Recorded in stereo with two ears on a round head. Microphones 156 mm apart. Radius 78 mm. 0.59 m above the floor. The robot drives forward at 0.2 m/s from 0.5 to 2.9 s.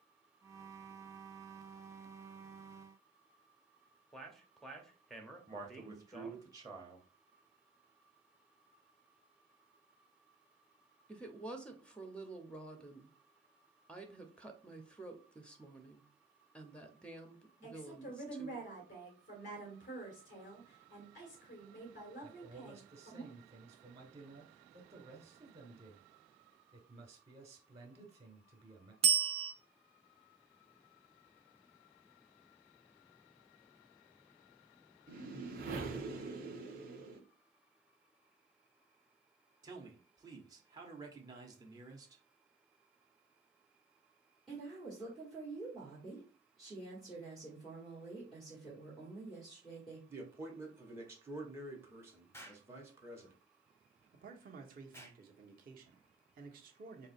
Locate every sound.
4.1 s a man speaking: centre (ahead or behind), 0.7 m
5.5 s a man speaking: 20° right (ahead or behind), 0.8 m
11.1 s a woman speaking: 5° left (ahead or behind), 0.6 m
17.6 s a woman speaking: 45° left (ahead or behind), 2.5 m
22.2 s a man speaking: 35° right (ahead or behind), 1.4 m
29.0 s a bell: 40° right (ahead or behind), 0.5 m
35.1 s a whoosh: 55° right (ahead or behind), 1.0 m
39.6 s a man speaking: 20° right (ahead or behind), 1.0 m
44.5 s a woman speaking: centre (ahead or behind), 1.5 m
50.1 s a man speaking: 15° right (ahead or behind), 1.1 m
52.3 s an explosion: 15° left (ahead or behind), 0.8 m
54.1 s a man speaking: 50° right (ahead or behind), 1.0 m